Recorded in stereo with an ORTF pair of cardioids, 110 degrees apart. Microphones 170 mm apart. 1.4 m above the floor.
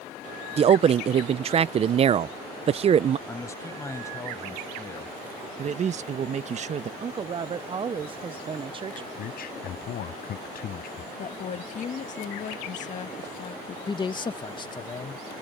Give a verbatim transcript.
The opening, it had been contracted and narrow, but here it... I must keep my intelligence clear. But at least it will make you sure that Uncle Robert always has been at church. Rich and poor cook too much. But for a few minutes longer and serve with five. Do they suffer to them?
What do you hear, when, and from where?
0.6 s a man speaking: 40° right
3.3 s a man speaking: 15° left
5.6 s a man speaking: 45° right
7.0 s a woman speaking: 30° right
9.2 s a man speaking: 60° left
11.2 s a woman speaking: 45° left
13.9 s a man speaking: 25° left